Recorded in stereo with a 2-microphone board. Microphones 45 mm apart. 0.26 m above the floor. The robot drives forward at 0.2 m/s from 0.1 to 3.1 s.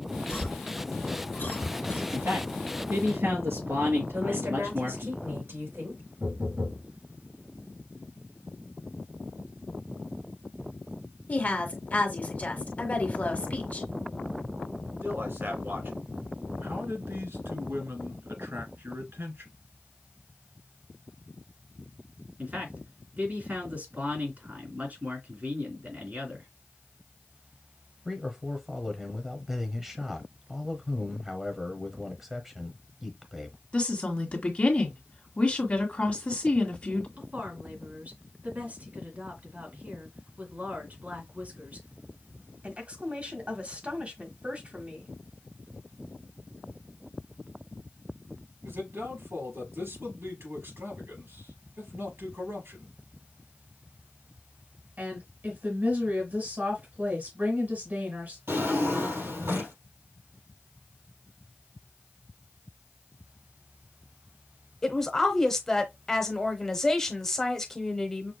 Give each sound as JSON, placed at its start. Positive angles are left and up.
{"t": 0.3, "sound": "a cough", "side_deg": 50, "distance_m": 1.8}
{"t": 2.1, "sound": "a man speaking", "side_deg": -70, "distance_m": 4.0}
{"t": 4.1, "sound": "a woman speaking", "side_deg": -65, "distance_m": 4.5}
{"t": 6.2, "sound": "knocking", "side_deg": -65, "distance_m": 2.5}
{"t": 11.3, "sound": "a woman speaking", "side_deg": 40, "distance_m": 1.5}
{"t": 15.0, "sound": "a man speaking", "side_deg": -60, "distance_m": 2.5}
{"t": 16.6, "sound": "a man speaking", "side_deg": -70, "distance_m": 2.5}
{"t": 22.4, "sound": "a man speaking", "side_deg": -40, "distance_m": 3.0}
{"t": 28.1, "sound": "a man speaking", "side_deg": -5, "distance_m": 1.0}
{"t": 33.7, "sound": "a woman speaking", "side_deg": 30, "distance_m": 2.0}
{"t": 37.2, "sound": "a woman speaking", "side_deg": -40, "distance_m": 2.5}
{"t": 42.6, "sound": "a woman speaking", "side_deg": -30, "distance_m": 1.4}
{"t": 48.6, "sound": "a man speaking", "side_deg": -70, "distance_m": 4.0}
{"t": 55.0, "sound": "a woman speaking", "side_deg": -45, "distance_m": 1.7}
{"t": 58.5, "sound": "a drawer", "side_deg": -75, "distance_m": 3.5}
{"t": 64.8, "sound": "a woman speaking", "side_deg": 10, "distance_m": 0.9}